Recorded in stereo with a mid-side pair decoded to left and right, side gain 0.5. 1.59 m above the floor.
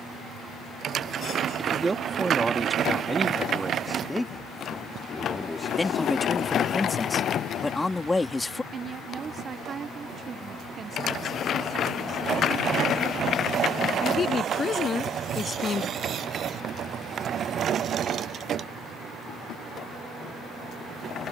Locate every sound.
1.6 s a man speaking: 25° right
3.8 s a man speaking: 10° left
5.8 s a man speaking: 15° left
8.7 s a woman speaking: 45° right
14.2 s a woman speaking: 40° left